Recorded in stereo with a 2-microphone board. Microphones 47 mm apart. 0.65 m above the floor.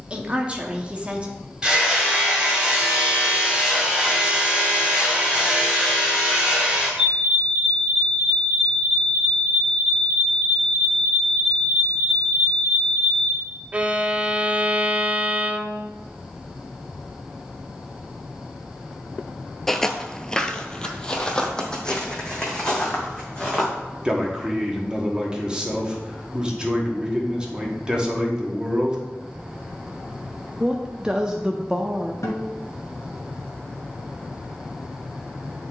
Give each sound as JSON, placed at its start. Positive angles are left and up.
{"t": 0.1, "sound": "a woman speaking", "side_deg": -25, "distance_m": 1.1}
{"t": 1.6, "sound": "hammering", "side_deg": -15, "distance_m": 3.0}
{"t": 7.0, "sound": "a fire alarm", "side_deg": -15, "distance_m": 1.4}
{"t": 13.7, "sound": "a violin", "side_deg": -30, "distance_m": 0.5}
{"t": 19.7, "sound": "footsteps", "side_deg": 5, "distance_m": 0.6}
{"t": 24.1, "sound": "a man speaking", "side_deg": -15, "distance_m": 1.4}
{"t": 30.6, "sound": "a woman speaking", "side_deg": -15, "distance_m": 0.6}
{"t": 32.2, "sound": "a guitar", "side_deg": 80, "distance_m": 1.8}